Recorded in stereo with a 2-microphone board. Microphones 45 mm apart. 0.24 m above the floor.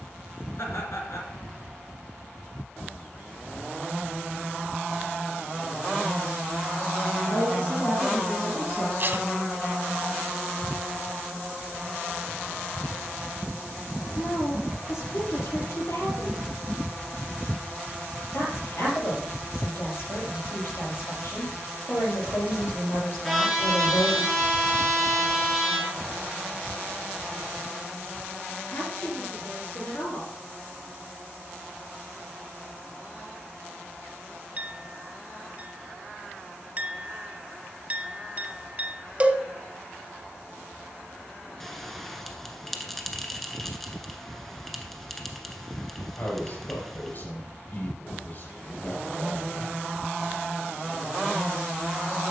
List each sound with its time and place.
0.6 s laughter: 65° left (ahead or behind), 3 m
7.3 s a woman speaking: 20° left (ahead or behind), 4 m
9.0 s tape being pulled: 50° right (ahead or behind), 0.6 m
14.2 s a woman speaking: 65° left (ahead or behind), 5 m
18.3 s a woman speaking: 55° left (ahead or behind), 6 m
23.2 s a trumpet: 5° left (ahead or behind), 3 m
28.6 s a woman speaking: 45° left (ahead or behind), 3.5 m
34.6 s a clink: 35° right (ahead or behind), 1.0 m
39.2 s a cowbell: 25° right (ahead or behind), 0.7 m
41.6 s a bell: 5° left (ahead or behind), 1.2 m
46.2 s a man speaking: 40° left (ahead or behind), 3.5 m